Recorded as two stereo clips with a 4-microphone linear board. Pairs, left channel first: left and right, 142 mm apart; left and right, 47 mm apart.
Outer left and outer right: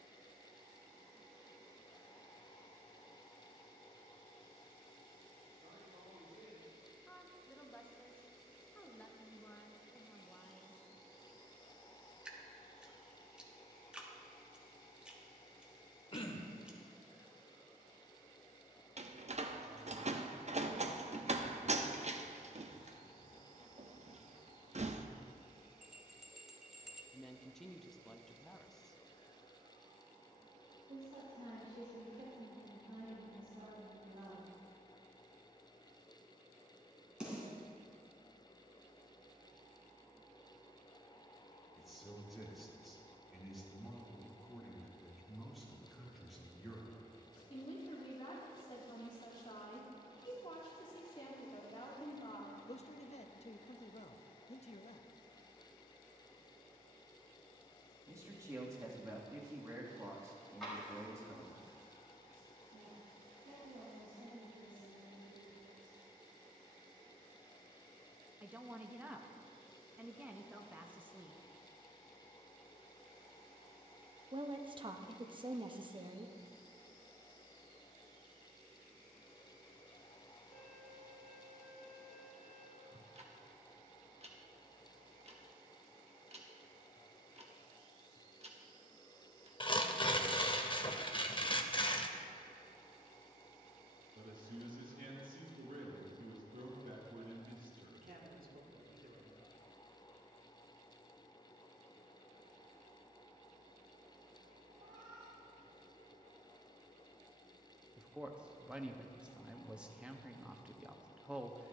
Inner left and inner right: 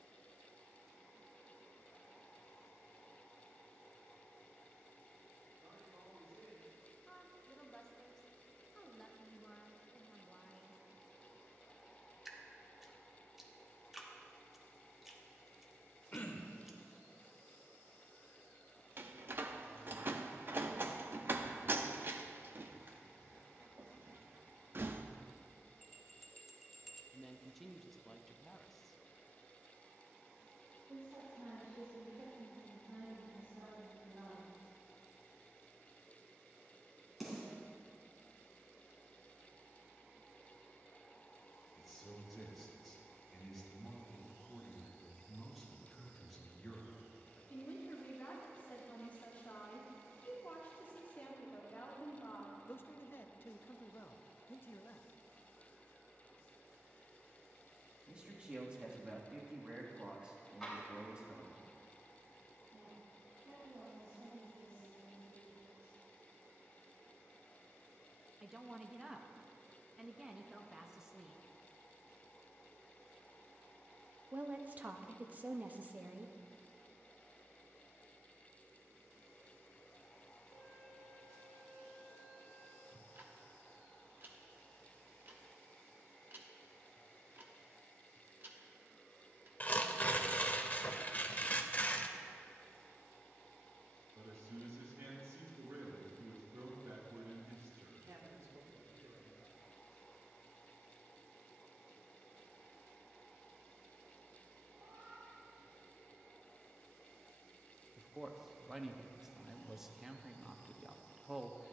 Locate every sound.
5.6 s a man speaking: 75° right (ahead or behind), 3.5 m
7.1 s a woman speaking: 10° left (ahead or behind), 0.9 m
12.2 s dripping: 5° right (ahead or behind), 1.0 m
16.1 s throat clearing: 35° left (ahead or behind), 0.8 m
19.0 s a door slam: 50° right (ahead or behind), 0.5 m
25.8 s a bell: 5° right (ahead or behind), 0.7 m
27.1 s a woman speaking: 5° left (ahead or behind), 0.5 m
30.9 s a woman speaking: 65° right (ahead or behind), 2.5 m
37.2 s a snare drum: 5° right (ahead or behind), 3 m
41.8 s a man speaking: centre (ahead or behind), 2.5 m
47.5 s a woman speaking: 30° left (ahead or behind), 2.5 m
52.7 s a man speaking: 45° left (ahead or behind), 0.5 m
58.1 s a man speaking: 20° right (ahead or behind), 1.6 m
60.6 s tapping: centre (ahead or behind), 3.5 m
62.7 s a woman speaking: 60° right (ahead or behind), 2.0 m
68.4 s a woman speaking: 10° right (ahead or behind), 0.6 m
74.3 s a woman speaking: 35° right (ahead or behind), 0.6 m
80.5 s a violin: 75° right (ahead or behind), 1.6 m
82.9 s ticking: 45° right (ahead or behind), 0.9 m
89.6 s tearing paper: 35° left (ahead or behind), 0.5 m
94.2 s a man speaking: 65° right (ahead or behind), 1.9 m
97.9 s a man speaking: 70° right (ahead or behind), 1.7 m
104.7 s a cat meowing: 85° right, 2.5 m
108.0 s a man speaking: 5° right (ahead or behind), 0.7 m